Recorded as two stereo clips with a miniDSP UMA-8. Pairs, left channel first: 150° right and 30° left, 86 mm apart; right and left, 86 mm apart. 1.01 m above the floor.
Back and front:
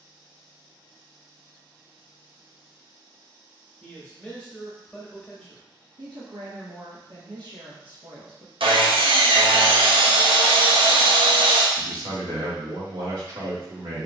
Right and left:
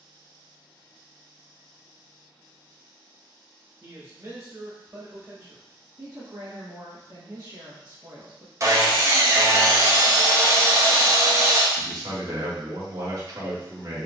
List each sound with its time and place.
3.8 s a man speaking: 120° left, 1.2 m
6.0 s a woman speaking: 45° left, 1.4 m
8.6 s sawing: 35° left, 0.7 m
11.8 s a man speaking: 50° left, 1.9 m